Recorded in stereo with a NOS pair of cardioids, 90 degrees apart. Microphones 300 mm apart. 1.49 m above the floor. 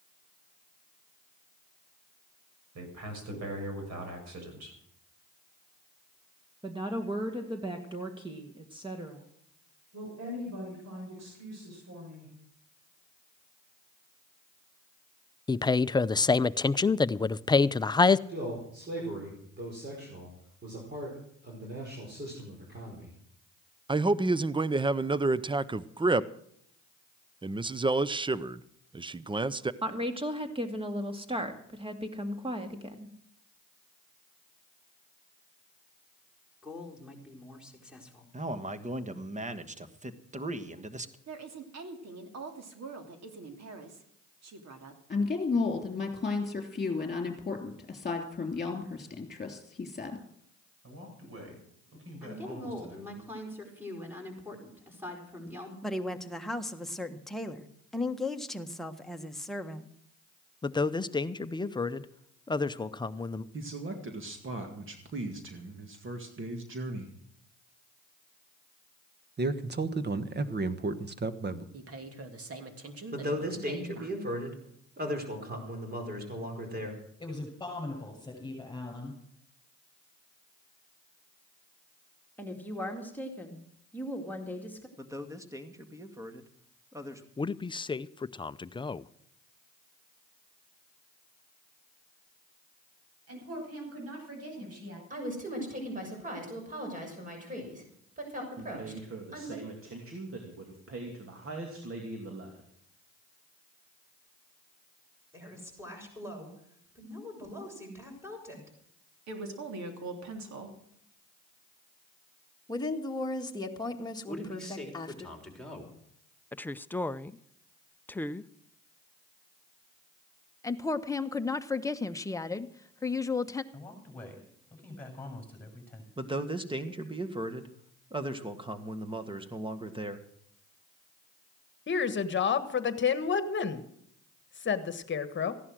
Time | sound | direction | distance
2.8 | a man speaking | 65° right | 6.5 m
6.6 | a woman speaking | 15° right | 2 m
9.9 | a woman speaking | 60° right | 7 m
15.5 | a man speaking | 15° left | 0.5 m
18.3 | a man speaking | 35° right | 5 m
23.9 | a man speaking | 15° right | 0.6 m
29.8 | a woman speaking | 20° right | 2 m
36.6 | a man speaking | 5° right | 4 m
38.3 | a man speaking | 25° right | 1.4 m
41.3 | a woman speaking | 60° right | 2.5 m
45.1 | a woman speaking | 25° left | 3 m
50.8 | a man speaking | 50° right | 7.5 m
52.2 | a woman speaking | 5° right | 5.5 m
55.8 | a woman speaking | straight ahead | 1.5 m
60.6 | a man speaking | 15° left | 0.8 m
63.5 | a man speaking | 40° right | 2.0 m
69.4 | a man speaking | 35° right | 1.3 m
71.7 | a man speaking | 50° right | 3 m
73.1 | a man speaking | 30° right | 5 m
77.2 | a woman speaking | 15° left | 6.5 m
82.4 | a woman speaking | 5° left | 2.5 m
85.0 | a man speaking | 10° right | 1.9 m
87.4 | a man speaking | 15° left | 0.6 m
93.3 | a woman speaking | 55° right | 10 m
95.1 | a woman speaking | 25° right | 6.5 m
98.6 | a man speaking | 45° right | 2.5 m
105.3 | a woman speaking | 10° right | 7.5 m
109.3 | a woman speaking | 65° right | 3.5 m
112.7 | a woman speaking | 15° left | 1.7 m
114.3 | a man speaking | straight ahead | 4 m
116.5 | a woman speaking | 5° left | 0.6 m
120.6 | a woman speaking | 10° left | 1.0 m
123.7 | a man speaking | 5° left | 6.5 m
126.2 | a man speaking | 15° right | 1.8 m
131.9 | a woman speaking | 40° left | 1.4 m